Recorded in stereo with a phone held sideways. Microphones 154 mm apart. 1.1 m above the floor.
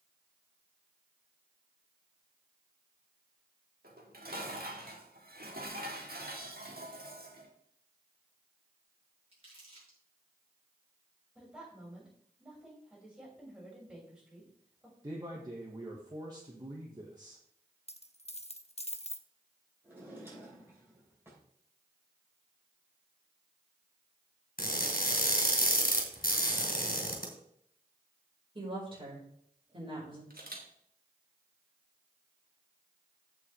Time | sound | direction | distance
3.8 | dishes clattering | 80° right | 1.9 m
9.3 | crumpling | 40° right (ahead or behind) | 6 m
11.3 | a woman speaking | 5° right (ahead or behind) | 6 m
15.0 | a man speaking | 25° right (ahead or behind) | 1.6 m
17.9 | a dropped coin | 45° left (ahead or behind) | 0.7 m
19.8 | a drawer | 15° right (ahead or behind) | 4.5 m
24.6 | crushing | 75° left (ahead or behind) | 2.5 m
28.6 | a woman speaking | 35° right (ahead or behind) | 5 m
30.3 | a camera shutter | 75° right (ahead or behind) | 2.5 m